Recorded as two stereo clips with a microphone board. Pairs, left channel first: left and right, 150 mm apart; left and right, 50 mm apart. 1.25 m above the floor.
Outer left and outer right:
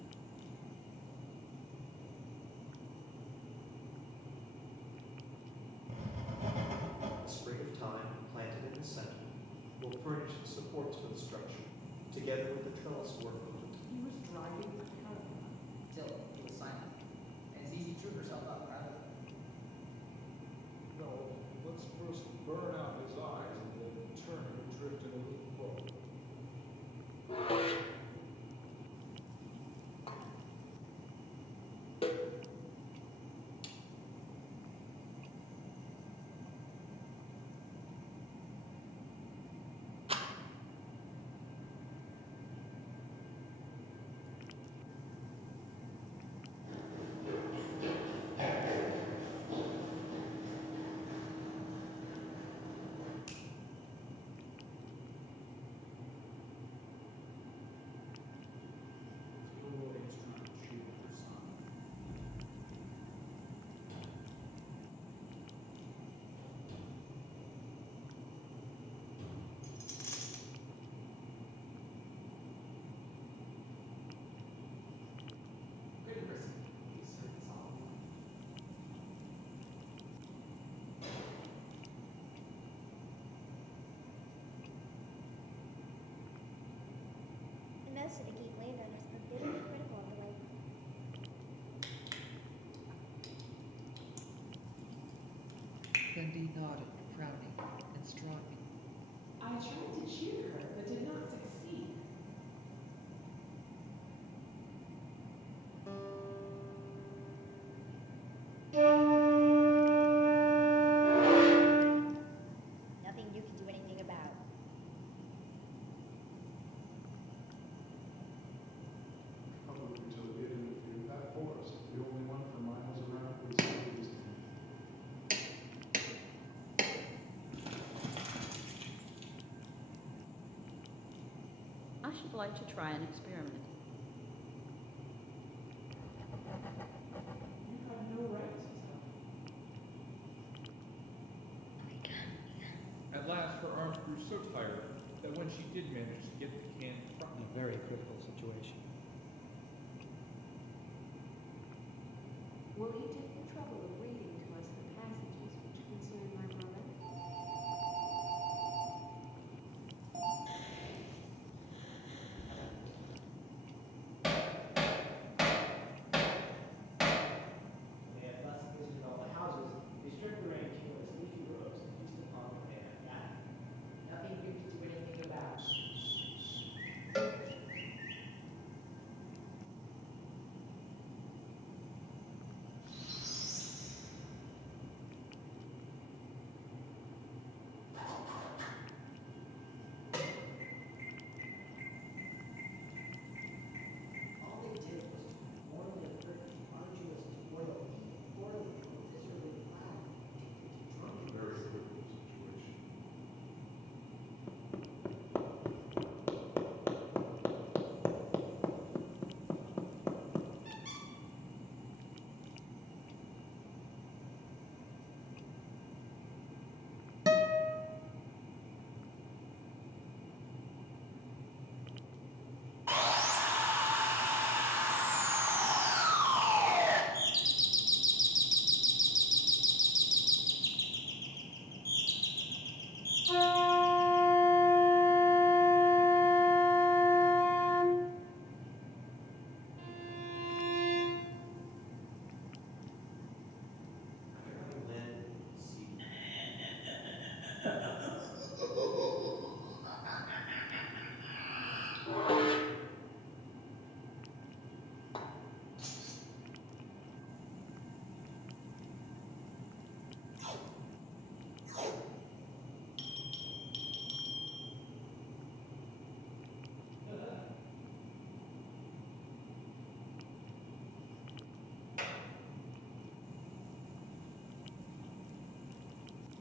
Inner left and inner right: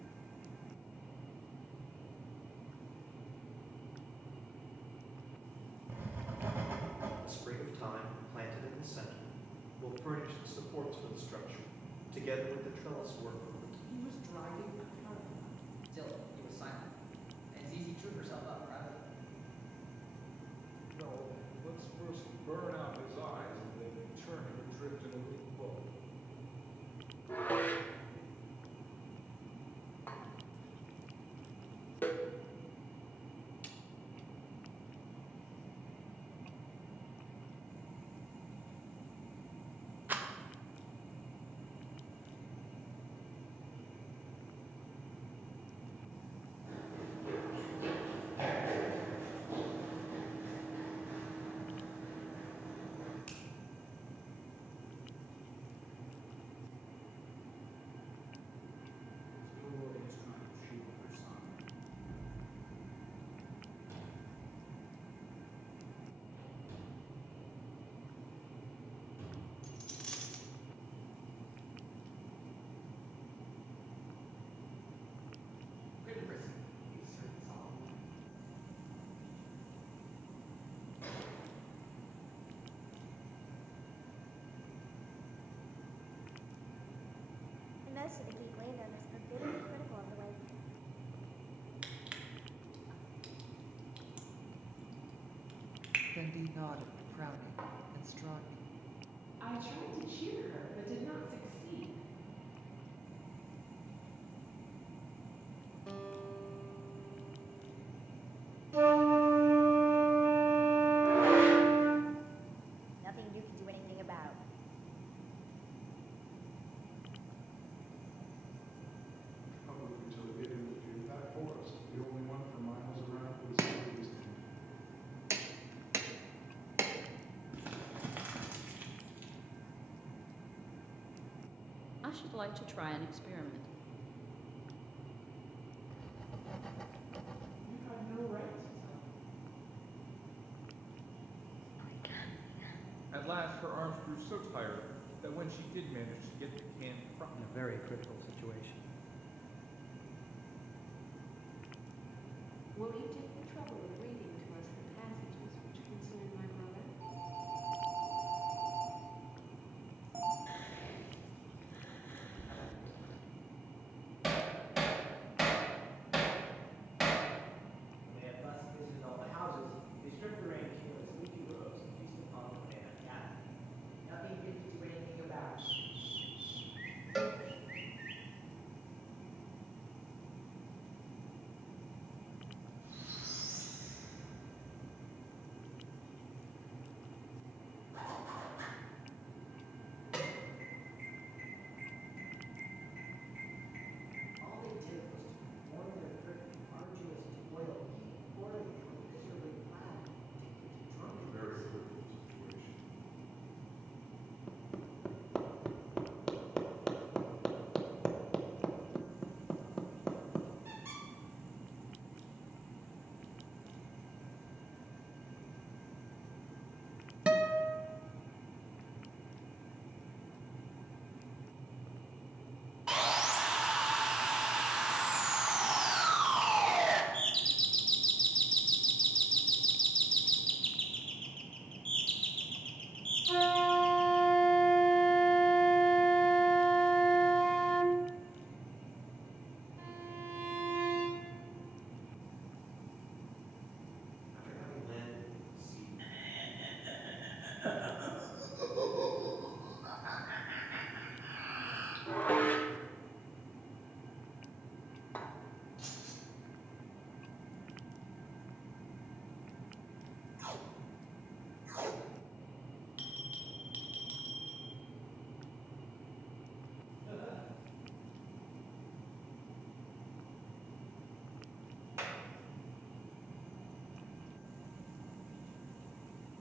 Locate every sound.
5.9 s writing: 55° right (ahead or behind), 1.3 m
7.2 s a man speaking: 35° right (ahead or behind), 2.5 m
13.9 s a woman speaking: 15° left (ahead or behind), 2.5 m
15.9 s a man speaking: 20° right (ahead or behind), 2.5 m
20.9 s a man speaking: 40° right (ahead or behind), 2 m
27.3 s dishes clattering: 40° left (ahead or behind), 0.6 m
33.6 s a snare drum: 35° left (ahead or behind), 0.8 m
40.1 s a rattle: 45° right (ahead or behind), 0.7 m
46.6 s running footsteps: 60° right (ahead or behind), 3 m; by 53.2 s 40° right (ahead or behind), 3.5 m
53.3 s a finger snap: 25° left (ahead or behind), 2.5 m
59.4 s a man speaking: 70° right (ahead or behind), 1.8 m
61.9 s an explosion: 15° left (ahead or behind), 1.0 m
63.9 s a cupboard door: 75° right (ahead or behind), 2.5 m
69.6 s a dropped coin: 20° left (ahead or behind), 1.1 m
76.0 s a woman speaking: 30° right (ahead or behind), 5 m
81.0 s a gunshot: 45° left (ahead or behind), 1.2 m
87.9 s a woman speaking: 60° right (ahead or behind), 0.6 m
89.3 s a cough: 55° right (ahead or behind), 3.5 m
91.8 s crushing: 25° right (ahead or behind), 0.8 m
96.2 s a woman speaking: 85° right, 0.6 m
97.6 s a thud: 60° right (ahead or behind), 1.9 m
99.4 s a woman speaking: 45° right (ahead or behind), 2 m
105.9 s a guitar: 15° left (ahead or behind), 0.6 m
108.7 s a flute: 60° right (ahead or behind), 0.6 m
111.0 s dishes clattering: 80° right, 4.5 m
113.0 s a woman speaking: 60° right (ahead or behind), 0.5 m
119.5 s a man speaking: 30° right (ahead or behind), 2.5 m
123.6 s chopping: 70° right (ahead or behind), 0.7 m
127.5 s crumpling: 45° right (ahead or behind), 1.0 m
132.0 s a woman speaking: 10° right (ahead or behind), 0.6 m
135.9 s writing: 15° left (ahead or behind), 0.5 m
137.7 s a woman speaking: 75° right (ahead or behind), 3 m
141.8 s whispering: 65° left (ahead or behind), 0.6 m
143.1 s a man speaking: 80° right, 0.6 m
147.4 s a man speaking: 50° left (ahead or behind), 0.6 m
152.8 s a woman speaking: 20° left (ahead or behind), 1.5 m
157.0 s a phone ringing: 65° right (ahead or behind), 1.4 m
160.5 s whispering: 50° left (ahead or behind), 1.1 m
164.2 s hammering: centre (ahead or behind), 1.6 m
168.1 s a man speaking: 85° right, 4.5 m
174.0 s a woman speaking: 60° right (ahead or behind), 3 m
175.6 s a bird: 25° right (ahead or behind), 1.1 m
177.2 s a cowbell: centre (ahead or behind), 1.2 m
182.8 s a squeak: 55° right (ahead or behind), 1.8 m
187.9 s a zipper: 70° right (ahead or behind), 2.5 m
190.1 s an alarm: 20° right (ahead or behind), 2.5 m
194.4 s a man speaking: 60° right (ahead or behind), 2.5 m
201.1 s a man speaking: 75° right (ahead or behind), 4 m
204.5 s hammering: 15° left (ahead or behind), 0.7 m
210.7 s a squeak: 65° right (ahead or behind), 1.7 m
217.3 s a guitar: 25° right (ahead or behind), 0.8 m
222.9 s sawing: 15° right (ahead or behind), 0.9 m
227.1 s a doorbell: 20° left (ahead or behind), 0.7 m
233.3 s a flute: 15° left (ahead or behind), 0.5 m
239.8 s a violin: 55° right (ahead or behind), 1.3 m
244.3 s a man speaking: 20° right (ahead or behind), 4.5 m
246.0 s laughter: 60° right (ahead or behind), 0.9 m
252.1 s dishes clattering: 40° left (ahead or behind), 0.6 m
255.8 s keys jangling: 5° left (ahead or behind), 4 m
260.4 s tape being pulled: 55° right (ahead or behind), 0.6 m
263.0 s a bell: 50° right (ahead or behind), 1.0 m
267.1 s laughter: 80° right, 4.5 m
272.0 s a clap: 75° right (ahead or behind), 1.1 m